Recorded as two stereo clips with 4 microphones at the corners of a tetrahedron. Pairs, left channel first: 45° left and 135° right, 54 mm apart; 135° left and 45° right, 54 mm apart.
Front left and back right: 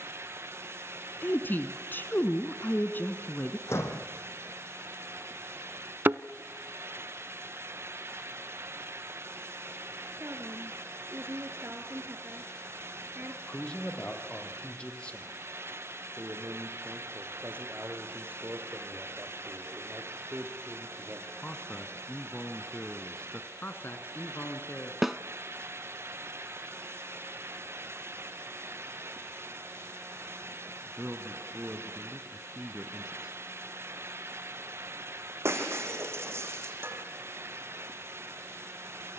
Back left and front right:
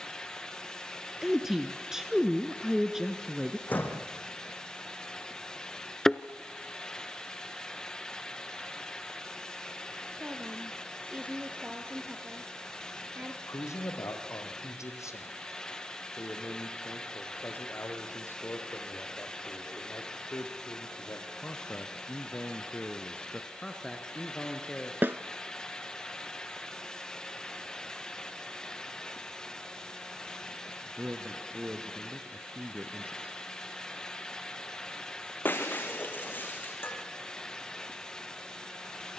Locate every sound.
1.2 s a woman speaking: 30° left, 1.4 m
3.7 s a door slam: 75° left, 4 m
6.0 s a thud: 145° right, 0.7 m
10.2 s a woman speaking: 100° right, 3 m
13.5 s a man speaking: 115° left, 4.5 m
16.2 s a man speaking: 175° left, 4.5 m
21.4 s a man speaking: 95° left, 1.3 m
23.6 s a man speaking: 60° left, 2.5 m
25.0 s a snare drum: 50° right, 0.7 m
30.9 s a man speaking: 75° right, 1.9 m
35.5 s breaking glass: 170° right, 3.5 m
36.8 s dishes clattering: straight behind, 4.5 m